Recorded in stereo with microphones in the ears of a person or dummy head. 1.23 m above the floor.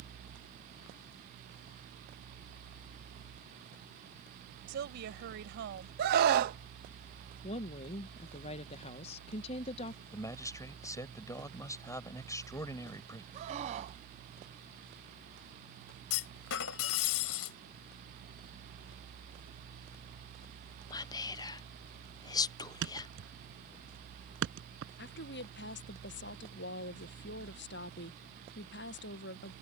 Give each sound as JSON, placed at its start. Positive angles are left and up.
{"t": 4.7, "sound": "a woman speaking", "side_deg": -55}
{"t": 6.0, "sound": "a scream", "side_deg": -60}
{"t": 7.4, "sound": "a woman speaking", "side_deg": 30}
{"t": 10.1, "sound": "a man speaking", "side_deg": 20}
{"t": 13.3, "sound": "a scream", "side_deg": -45}
{"t": 16.1, "sound": "a clunk", "side_deg": 75}
{"t": 20.9, "sound": "whispering", "side_deg": 20}
{"t": 22.8, "sound": "a thud", "side_deg": -80}
{"t": 25.0, "sound": "a woman speaking", "side_deg": 55}